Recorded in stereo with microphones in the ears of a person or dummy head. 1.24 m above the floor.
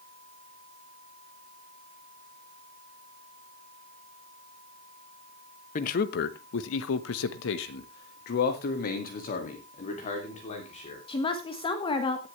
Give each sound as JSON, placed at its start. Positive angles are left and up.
{"t": 5.8, "sound": "a man speaking", "side_deg": 50, "distance_m": 1.2}
{"t": 11.1, "sound": "a woman speaking", "side_deg": 25, "distance_m": 1.5}